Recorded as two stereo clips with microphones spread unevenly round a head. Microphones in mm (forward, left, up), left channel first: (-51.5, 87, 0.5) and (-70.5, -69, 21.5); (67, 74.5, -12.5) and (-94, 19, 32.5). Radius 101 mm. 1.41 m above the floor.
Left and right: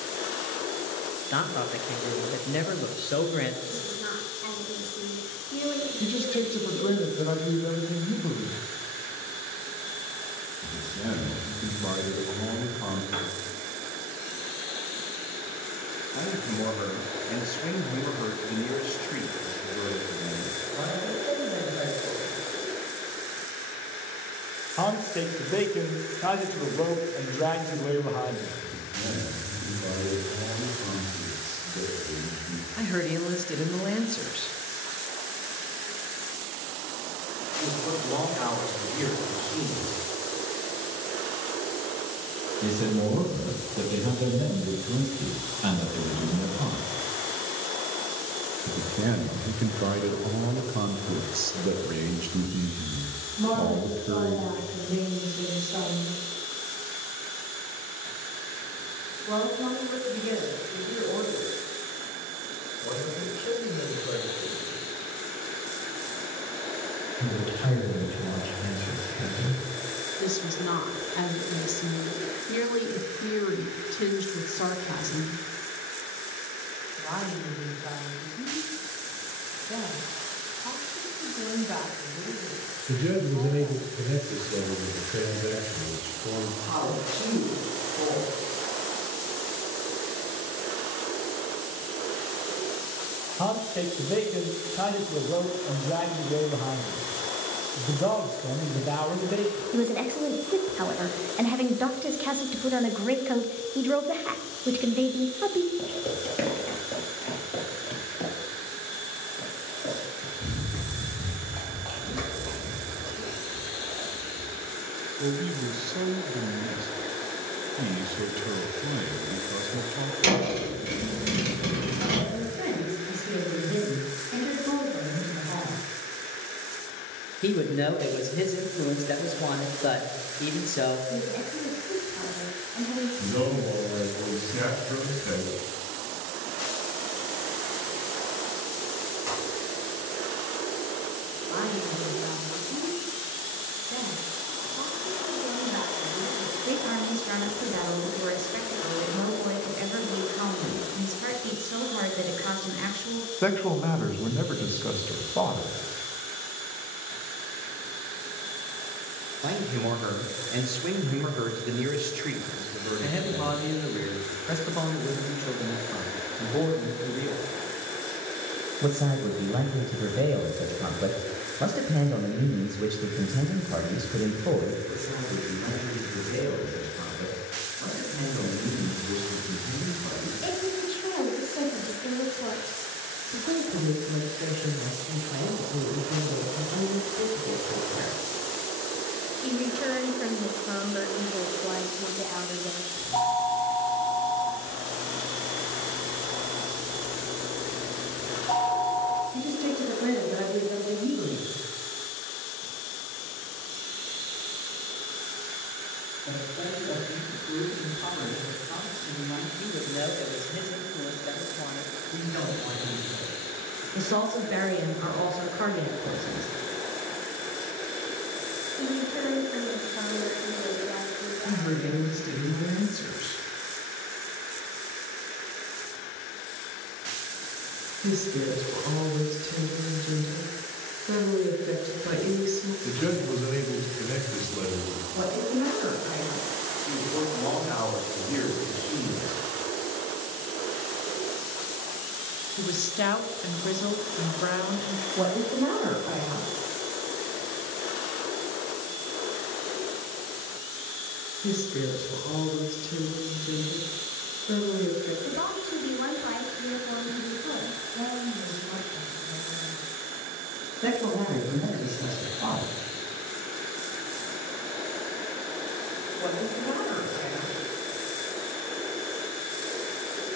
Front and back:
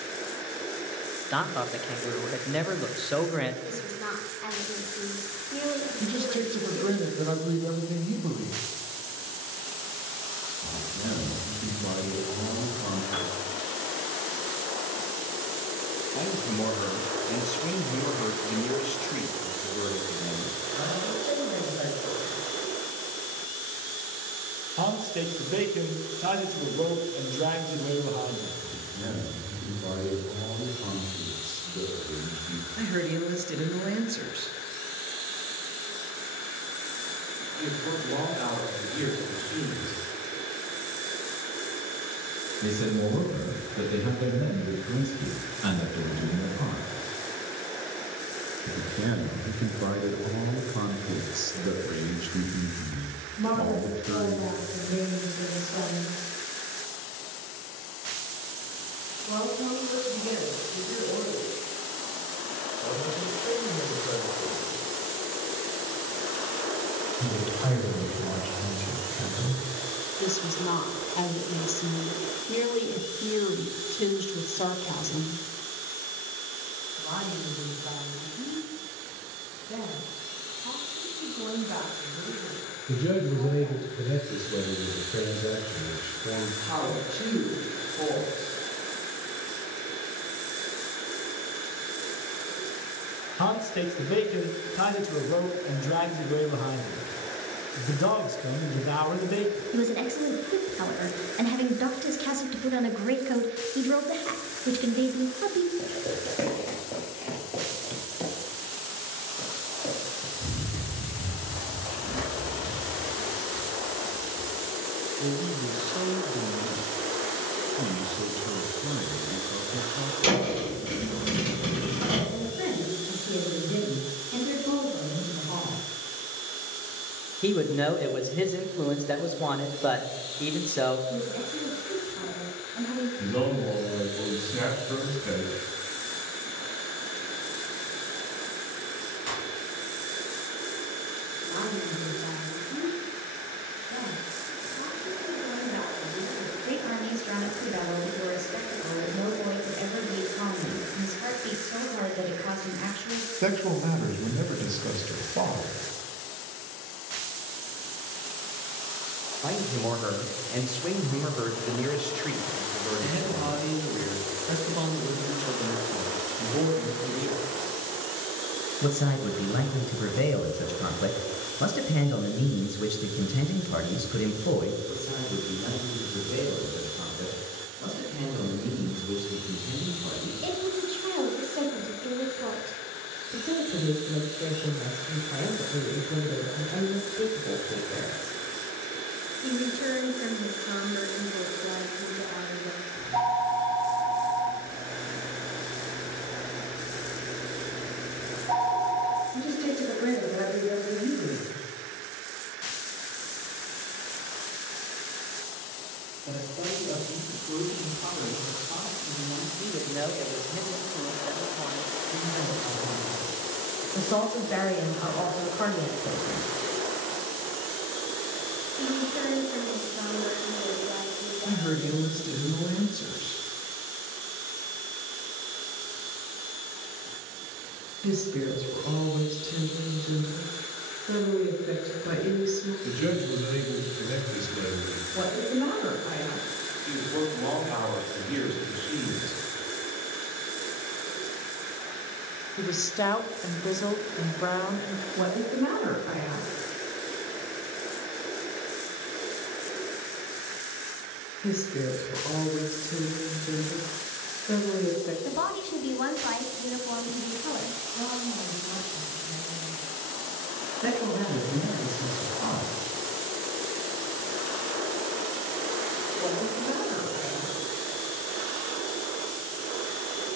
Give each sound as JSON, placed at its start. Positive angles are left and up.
{"t": 1.3, "sound": "a man speaking", "azimuth_deg": 115, "distance_m": 0.6}
{"t": 3.6, "sound": "a woman speaking", "azimuth_deg": 105, "distance_m": 1.2}
{"t": 6.0, "sound": "a man speaking", "azimuth_deg": 140, "distance_m": 0.9}
{"t": 10.6, "sound": "a man speaking", "azimuth_deg": 175, "distance_m": 1.5}
{"t": 13.1, "sound": "a piano", "azimuth_deg": -120, "distance_m": 1.7}
{"t": 16.1, "sound": "a man speaking", "azimuth_deg": 60, "distance_m": 0.9}
{"t": 20.8, "sound": "a man speaking", "azimuth_deg": 180, "distance_m": 1.4}
{"t": 24.8, "sound": "a man speaking", "azimuth_deg": 165, "distance_m": 1.0}
{"t": 28.6, "sound": "a man speaking", "azimuth_deg": -110, "distance_m": 1.9}
{"t": 32.8, "sound": "a man speaking", "azimuth_deg": 170, "distance_m": 0.7}
{"t": 37.6, "sound": "a man speaking", "azimuth_deg": 165, "distance_m": 2.0}
{"t": 42.6, "sound": "a man speaking", "azimuth_deg": -140, "distance_m": 1.0}
{"t": 48.7, "sound": "a man speaking", "azimuth_deg": -125, "distance_m": 0.5}
{"t": 53.4, "sound": "a woman speaking", "azimuth_deg": -170, "distance_m": 3.0}
{"t": 59.3, "sound": "a woman speaking", "azimuth_deg": -165, "distance_m": 3.0}
{"t": 62.8, "sound": "a man speaking", "azimuth_deg": 65, "distance_m": 0.8}
{"t": 67.2, "sound": "a man speaking", "azimuth_deg": 105, "distance_m": 2.0}
{"t": 70.2, "sound": "a woman speaking", "azimuth_deg": 80, "distance_m": 0.6}
{"t": 77.0, "sound": "a woman speaking", "azimuth_deg": 180, "distance_m": 1.6}
{"t": 82.9, "sound": "a man speaking", "azimuth_deg": -55, "distance_m": 0.6}
{"t": 86.6, "sound": "a woman speaking", "azimuth_deg": -90, "distance_m": 1.7}
{"t": 93.4, "sound": "a man speaking", "azimuth_deg": -5, "distance_m": 0.5}
{"t": 99.7, "sound": "a woman speaking", "azimuth_deg": 180, "distance_m": 0.7}
{"t": 105.8, "sound": "footsteps", "azimuth_deg": -175, "distance_m": 1.8}
{"t": 110.4, "sound": "running footsteps", "azimuth_deg": 150, "distance_m": 2.0}
{"t": 115.2, "sound": "a man speaking", "azimuth_deg": -120, "distance_m": 0.6}
{"t": 120.2, "sound": "a thud", "azimuth_deg": -100, "distance_m": 2.5}
{"t": 122.3, "sound": "a woman speaking", "azimuth_deg": -140, "distance_m": 3.0}
{"t": 127.4, "sound": "a man speaking", "azimuth_deg": 90, "distance_m": 0.8}
{"t": 131.1, "sound": "a woman speaking", "azimuth_deg": 170, "distance_m": 2.0}
{"t": 133.2, "sound": "a man speaking", "azimuth_deg": -70, "distance_m": 1.7}
{"t": 139.3, "sound": "a pop", "azimuth_deg": -170, "distance_m": 2.0}
{"t": 141.4, "sound": "a woman speaking", "azimuth_deg": -105, "distance_m": 1.1}
{"t": 146.6, "sound": "a woman speaking", "azimuth_deg": -100, "distance_m": 1.0}
{"t": 153.4, "sound": "a man speaking", "azimuth_deg": 165, "distance_m": 1.0}
{"t": 159.4, "sound": "a man speaking", "azimuth_deg": -65, "distance_m": 0.6}
{"t": 163.0, "sound": "a man speaking", "azimuth_deg": 160, "distance_m": 1.3}
{"t": 168.8, "sound": "a man speaking", "azimuth_deg": -25, "distance_m": 0.6}
{"t": 174.8, "sound": "a man speaking", "azimuth_deg": -100, "distance_m": 1.9}
{"t": 180.4, "sound": "a woman speaking", "azimuth_deg": 145, "distance_m": 1.6}
{"t": 183.3, "sound": "a woman speaking", "azimuth_deg": -70, "distance_m": 0.7}
{"t": 189.4, "sound": "a woman speaking", "azimuth_deg": 175, "distance_m": 0.9}
{"t": 193.0, "sound": "a phone ringing", "azimuth_deg": 150, "distance_m": 1.2}
{"t": 199.3, "sound": "a man speaking", "azimuth_deg": -120, "distance_m": 1.6}
{"t": 206.2, "sound": "a man speaking", "azimuth_deg": 150, "distance_m": 3.0}
{"t": 209.6, "sound": "a man speaking", "azimuth_deg": 120, "distance_m": 1.0}
{"t": 212.1, "sound": "a man speaking", "azimuth_deg": -110, "distance_m": 3.0}
{"t": 213.9, "sound": "a woman speaking", "azimuth_deg": -65, "distance_m": 0.9}
{"t": 218.8, "sound": "a woman speaking", "azimuth_deg": 160, "distance_m": 2.0}
{"t": 221.4, "sound": "a man speaking", "azimuth_deg": 80, "distance_m": 1.5}
{"t": 228.0, "sound": "a woman speaking", "azimuth_deg": -115, "distance_m": 1.3}
{"t": 232.8, "sound": "a man speaking", "azimuth_deg": 165, "distance_m": 1.3}
{"t": 235.1, "sound": "a woman speaking", "azimuth_deg": -95, "distance_m": 2.0}
{"t": 236.9, "sound": "a man speaking", "azimuth_deg": 160, "distance_m": 2.5}
{"t": 242.6, "sound": "a woman speaking", "azimuth_deg": 95, "distance_m": 0.6}
{"t": 245.2, "sound": "a woman speaking", "azimuth_deg": -165, "distance_m": 1.0}
{"t": 251.4, "sound": "a woman speaking", "azimuth_deg": 100, "distance_m": 1.4}
{"t": 255.2, "sound": "a woman speaking", "azimuth_deg": 40, "distance_m": 0.7}
{"t": 257.9, "sound": "a woman speaking", "azimuth_deg": -135, "distance_m": 1.7}
{"t": 260.8, "sound": "a man speaking", "azimuth_deg": -160, "distance_m": 1.9}
{"t": 266.2, "sound": "a woman speaking", "azimuth_deg": 155, "distance_m": 3.0}